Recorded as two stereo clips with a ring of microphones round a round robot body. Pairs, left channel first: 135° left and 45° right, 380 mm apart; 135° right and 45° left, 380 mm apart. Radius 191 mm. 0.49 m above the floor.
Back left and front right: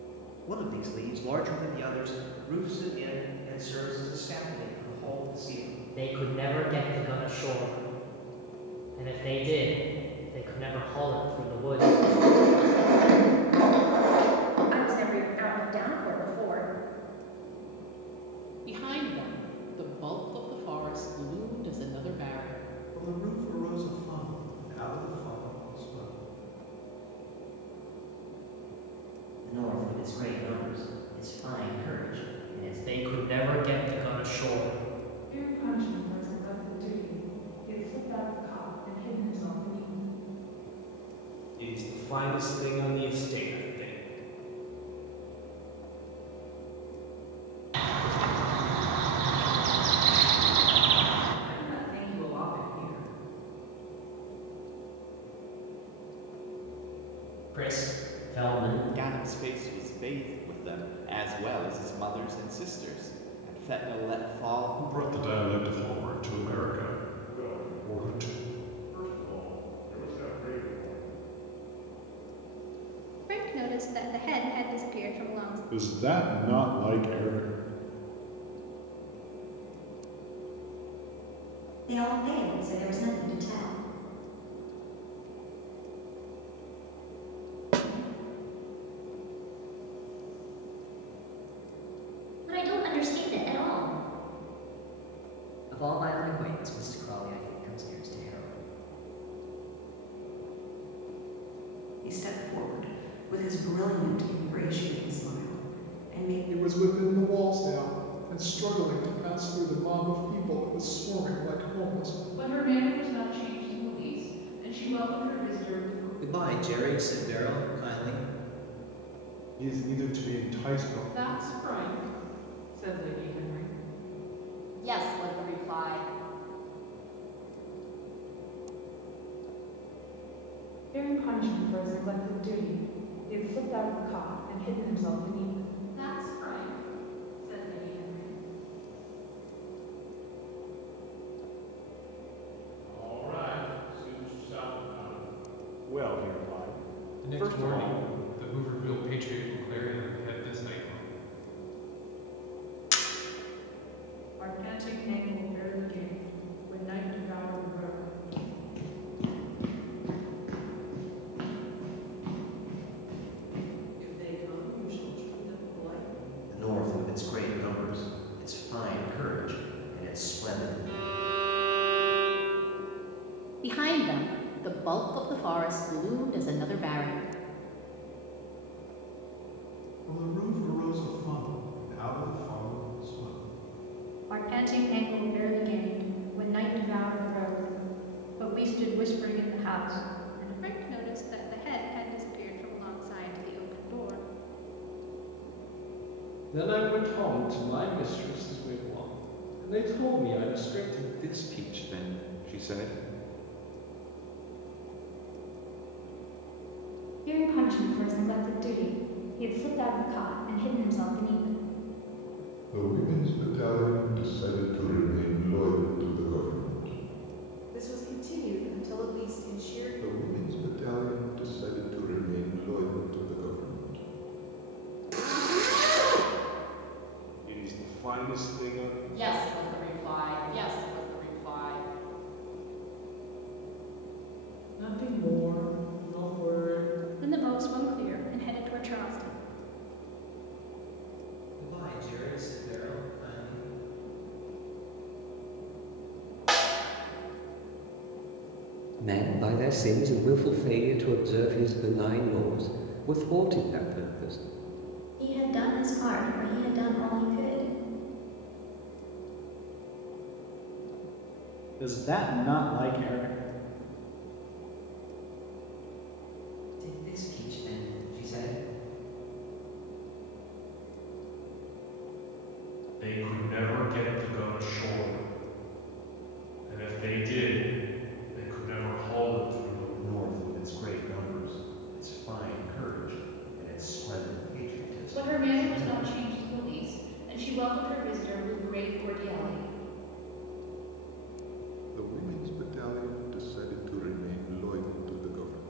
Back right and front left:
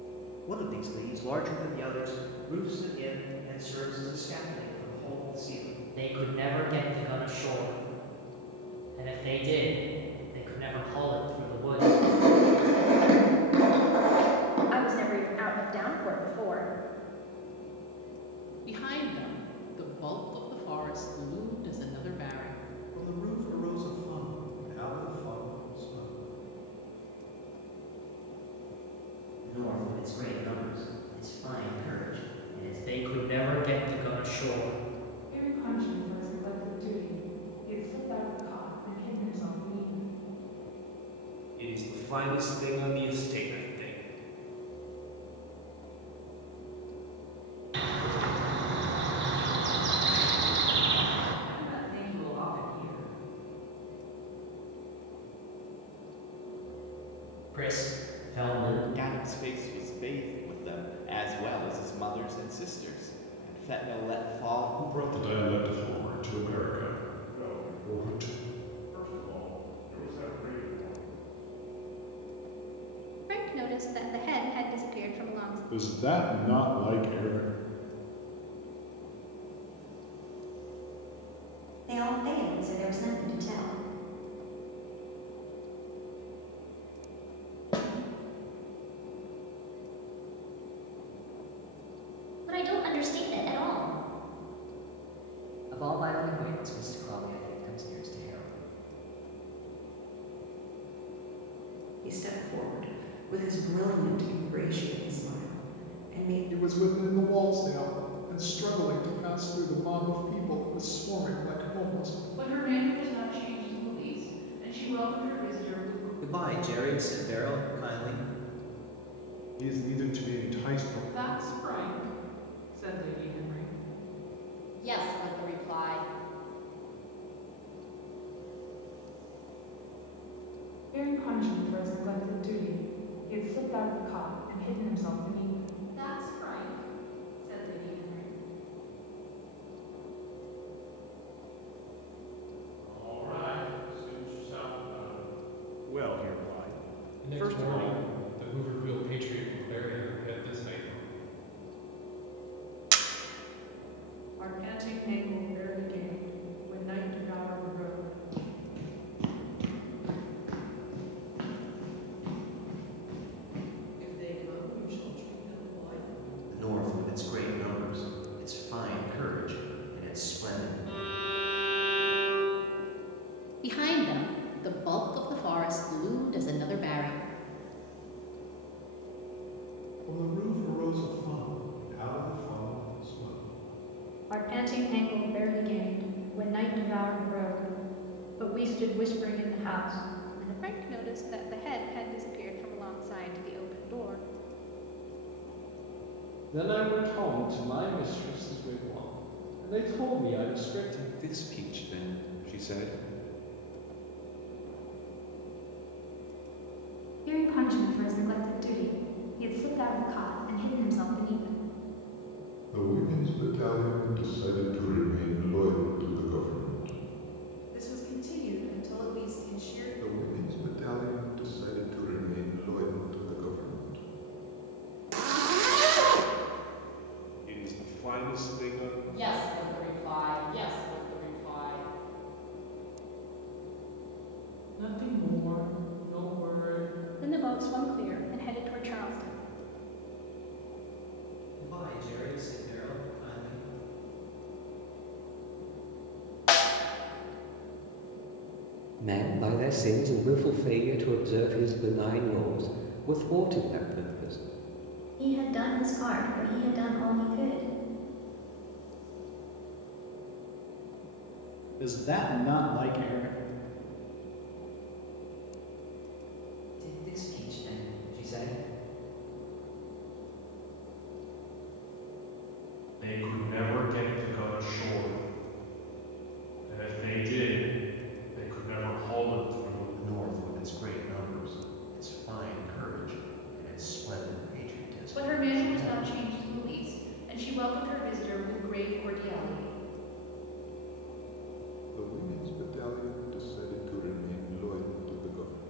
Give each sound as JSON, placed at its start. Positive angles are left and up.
{"t": 0.5, "sound": "a man speaking", "azimuth_deg": 180, "distance_m": 0.7}
{"t": 6.0, "sound": "a man speaking", "azimuth_deg": 50, "distance_m": 0.9}
{"t": 11.8, "sound": "writing", "azimuth_deg": -30, "distance_m": 2.5}
{"t": 14.7, "sound": "a woman speaking", "azimuth_deg": -50, "distance_m": 0.9}
{"t": 18.7, "sound": "a woman speaking", "azimuth_deg": -105, "distance_m": 0.7}
{"t": 22.9, "sound": "a man speaking", "azimuth_deg": 180, "distance_m": 1.3}
{"t": 29.4, "sound": "a man speaking", "azimuth_deg": -10, "distance_m": 3.0}
{"t": 32.9, "sound": "a man speaking", "azimuth_deg": -75, "distance_m": 1.7}
{"t": 35.3, "sound": "a woman speaking", "azimuth_deg": 175, "distance_m": 2.5}
{"t": 41.6, "sound": "a man speaking", "azimuth_deg": 60, "distance_m": 1.4}
{"t": 47.7, "sound": "a bird", "azimuth_deg": -15, "distance_m": 0.6}
{"t": 51.5, "sound": "a man speaking", "azimuth_deg": 105, "distance_m": 3.0}
{"t": 57.5, "sound": "a man speaking", "azimuth_deg": 175, "distance_m": 3.0}
{"t": 59.0, "sound": "a man speaking", "azimuth_deg": -90, "distance_m": 0.7}
{"t": 64.8, "sound": "a man speaking", "azimuth_deg": -65, "distance_m": 2.5}
{"t": 67.2, "sound": "a man speaking", "azimuth_deg": 175, "distance_m": 2.0}
{"t": 73.3, "sound": "a woman speaking", "azimuth_deg": 5, "distance_m": 0.8}
{"t": 75.7, "sound": "a man speaking", "azimuth_deg": -85, "distance_m": 0.7}
{"t": 81.9, "sound": "a woman speaking", "azimuth_deg": 75, "distance_m": 2.5}
{"t": 87.7, "sound": "a snare drum", "azimuth_deg": -55, "distance_m": 0.6}
{"t": 92.5, "sound": "a woman speaking", "azimuth_deg": 15, "distance_m": 1.6}
{"t": 95.7, "sound": "a man speaking", "azimuth_deg": 110, "distance_m": 0.9}
{"t": 102.0, "sound": "a woman speaking", "azimuth_deg": 110, "distance_m": 1.2}
{"t": 106.5, "sound": "a woman speaking", "azimuth_deg": -95, "distance_m": 1.0}
{"t": 112.4, "sound": "a woman speaking", "azimuth_deg": 90, "distance_m": 1.8}
{"t": 116.2, "sound": "a man speaking", "azimuth_deg": -30, "distance_m": 1.1}
{"t": 119.6, "sound": "a man speaking", "azimuth_deg": -120, "distance_m": 0.7}
{"t": 121.1, "sound": "a woman speaking", "azimuth_deg": 15, "distance_m": 1.6}
{"t": 124.8, "sound": "a woman speaking", "azimuth_deg": -115, "distance_m": 1.0}
{"t": 130.9, "sound": "a woman speaking", "azimuth_deg": -155, "distance_m": 1.4}
{"t": 135.9, "sound": "a woman speaking", "azimuth_deg": 85, "distance_m": 3.0}
{"t": 142.8, "sound": "a man speaking", "azimuth_deg": 20, "distance_m": 2.0}
{"t": 145.9, "sound": "a man speaking", "azimuth_deg": 25, "distance_m": 0.8}
{"t": 147.2, "sound": "a man speaking", "azimuth_deg": 115, "distance_m": 1.7}
{"t": 152.9, "sound": "a camera shutter", "azimuth_deg": 75, "distance_m": 0.6}
{"t": 154.4, "sound": "a woman speaking", "azimuth_deg": 85, "distance_m": 1.5}
{"t": 158.3, "sound": "footsteps", "azimuth_deg": 125, "distance_m": 1.1}
{"t": 164.0, "sound": "a woman speaking", "azimuth_deg": 15, "distance_m": 3.0}
{"t": 166.5, "sound": "a man speaking", "azimuth_deg": 90, "distance_m": 1.7}
{"t": 170.9, "sound": "a violin", "azimuth_deg": -45, "distance_m": 1.7}
{"t": 173.6, "sound": "a woman speaking", "azimuth_deg": -150, "distance_m": 0.7}
{"t": 180.1, "sound": "a man speaking", "azimuth_deg": 160, "distance_m": 1.2}
{"t": 184.3, "sound": "a woman speaking", "azimuth_deg": -45, "distance_m": 1.7}
{"t": 190.6, "sound": "a woman speaking", "azimuth_deg": 135, "distance_m": 0.7}
{"t": 196.5, "sound": "a man speaking", "azimuth_deg": 110, "distance_m": 0.8}
{"t": 200.9, "sound": "a man speaking", "azimuth_deg": -125, "distance_m": 0.7}
{"t": 207.3, "sound": "a woman speaking", "azimuth_deg": -165, "distance_m": 1.3}
{"t": 212.7, "sound": "a man speaking", "azimuth_deg": -165, "distance_m": 1.8}
{"t": 217.7, "sound": "a woman speaking", "azimuth_deg": -155, "distance_m": 1.1}
{"t": 220.0, "sound": "a man speaking", "azimuth_deg": 20, "distance_m": 1.6}
{"t": 225.1, "sound": "a zipper", "azimuth_deg": 20, "distance_m": 0.5}
{"t": 227.4, "sound": "a man speaking", "azimuth_deg": -105, "distance_m": 0.8}
{"t": 229.1, "sound": "a woman speaking", "azimuth_deg": -50, "distance_m": 2.5}
{"t": 230.4, "sound": "a woman speaking", "azimuth_deg": -60, "distance_m": 1.7}
{"t": 234.8, "sound": "a woman speaking", "azimuth_deg": 85, "distance_m": 2.5}
{"t": 237.2, "sound": "a woman speaking", "azimuth_deg": -55, "distance_m": 0.9}
{"t": 241.6, "sound": "a man speaking", "azimuth_deg": -170, "distance_m": 2.0}
{"t": 246.5, "sound": "a snare drum", "azimuth_deg": -135, "distance_m": 0.6}
{"t": 249.0, "sound": "a man speaking", "azimuth_deg": -5, "distance_m": 0.7}
{"t": 255.2, "sound": "a woman speaking", "azimuth_deg": 140, "distance_m": 2.0}
{"t": 261.8, "sound": "a man speaking", "azimuth_deg": -150, "distance_m": 0.7}
{"t": 266.8, "sound": "a man speaking", "azimuth_deg": 150, "distance_m": 1.7}
{"t": 273.0, "sound": "a man speaking", "azimuth_deg": 145, "distance_m": 3.5}
{"t": 279.9, "sound": "a man speaking", "azimuth_deg": 50, "distance_m": 2.5}
{"t": 285.1, "sound": "a woman speaking", "azimuth_deg": -115, "distance_m": 1.4}
{"t": 291.9, "sound": "a man speaking", "azimuth_deg": -70, "distance_m": 0.8}